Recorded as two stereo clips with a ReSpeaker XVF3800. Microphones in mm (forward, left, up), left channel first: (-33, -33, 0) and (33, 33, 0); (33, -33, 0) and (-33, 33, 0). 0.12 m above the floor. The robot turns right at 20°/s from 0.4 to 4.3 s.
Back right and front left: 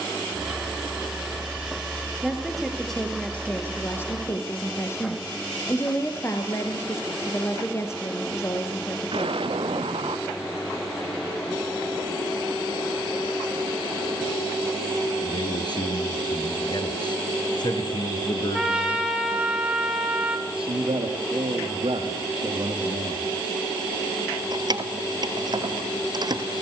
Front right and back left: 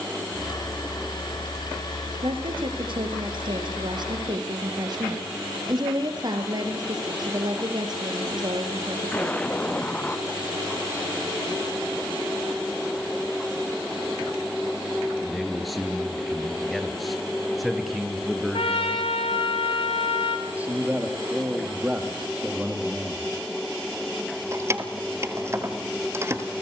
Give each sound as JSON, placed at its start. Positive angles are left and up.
{"t": 2.2, "sound": "a woman speaking", "azimuth_deg": 125, "distance_m": 3.5}
{"t": 9.1, "sound": "an explosion", "azimuth_deg": 30, "distance_m": 1.7}
{"t": 15.2, "sound": "a man speaking", "azimuth_deg": -135, "distance_m": 3.0}
{"t": 18.5, "sound": "a trumpet", "azimuth_deg": -40, "distance_m": 3.5}
{"t": 20.5, "sound": "a man speaking", "azimuth_deg": 60, "distance_m": 4.0}
{"t": 24.5, "sound": "keys jangling", "azimuth_deg": 80, "distance_m": 1.7}